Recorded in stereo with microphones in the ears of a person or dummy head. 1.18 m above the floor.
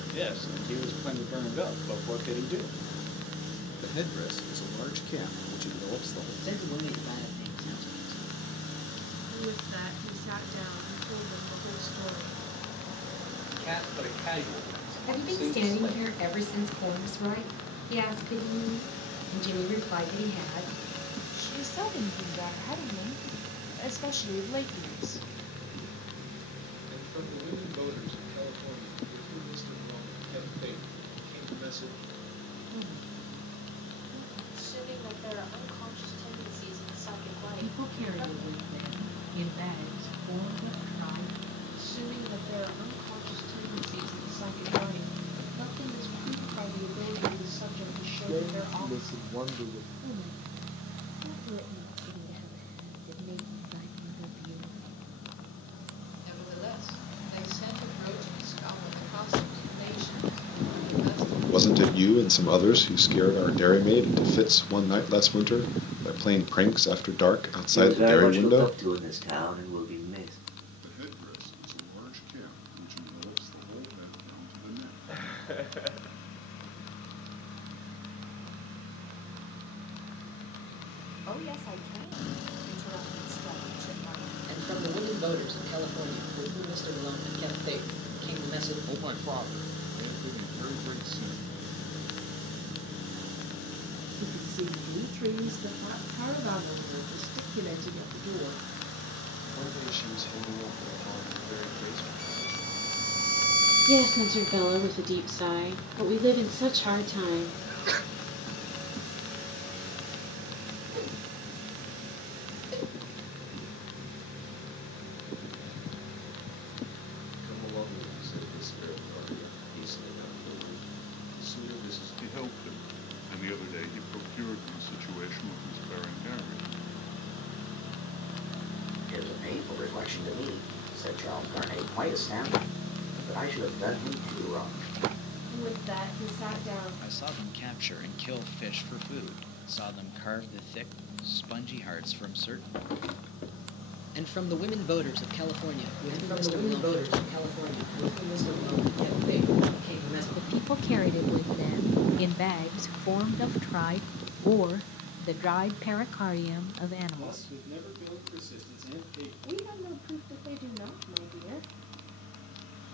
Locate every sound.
0.1 s a man speaking: 5° left (ahead or behind), 1.7 m
3.8 s a man speaking: 20° left (ahead or behind), 0.8 m
6.4 s a man speaking: 30° left (ahead or behind), 2.5 m
9.3 s a woman speaking: 70° right (ahead or behind), 1.6 m
13.5 s a man speaking: 5° right (ahead or behind), 5.5 m
15.1 s a woman speaking: 65° left (ahead or behind), 3.5 m
21.3 s a woman speaking: 15° left (ahead or behind), 1.3 m
26.9 s a man speaking: 60° right (ahead or behind), 2 m
32.7 s a woman speaking: 75° right (ahead or behind), 1.1 m
34.5 s a woman speaking: centre (ahead or behind), 6 m
37.4 s a woman speaking: 55° right (ahead or behind), 1.8 m
41.7 s a woman speaking: 30° right (ahead or behind), 2 m
48.2 s a man speaking: 20° right (ahead or behind), 0.6 m
50.0 s a woman speaking: 50° right (ahead or behind), 1.2 m
56.2 s a woman speaking: 85° left, 2.5 m
61.5 s a man speaking: 20° left (ahead or behind), 0.9 m
67.7 s a man speaking: 40° right (ahead or behind), 2.5 m
70.8 s a man speaking: 70° right (ahead or behind), 1.9 m
75.1 s laughter: 5° left (ahead or behind), 1.5 m
81.3 s a woman speaking: 10° left (ahead or behind), 3 m
84.5 s a man speaking: 20° right (ahead or behind), 3 m
88.9 s a man speaking: 25° right (ahead or behind), 1.1 m
94.2 s a woman speaking: 60° right (ahead or behind), 1.3 m
99.5 s a man speaking: 20° left (ahead or behind), 1.4 m
102.2 s a violin: 40° right (ahead or behind), 6 m
103.9 s a woman speaking: 20° right (ahead or behind), 2.5 m
107.7 s a sneeze: 50° right (ahead or behind), 0.8 m
110.9 s a whoosh: 45° right (ahead or behind), 1.8 m
112.7 s a cowbell: centre (ahead or behind), 6.5 m
117.4 s a man speaking: 75° left (ahead or behind), 2 m
122.2 s a man speaking: 15° left (ahead or behind), 1.0 m
129.1 s a man speaking: centre (ahead or behind), 6 m
135.5 s a woman speaking: 5° right (ahead or behind), 2 m
137.0 s a man speaking: 45° left (ahead or behind), 0.5 m
142.7 s a thud: 40° left (ahead or behind), 0.9 m
144.2 s a man speaking: 35° left (ahead or behind), 0.7 m
146.1 s a man speaking: 20° right (ahead or behind), 3.5 m
150.3 s a woman speaking: 50° left (ahead or behind), 0.5 m
157.2 s a man speaking: 45° right (ahead or behind), 2.5 m
159.4 s a woman speaking: 15° right (ahead or behind), 1.9 m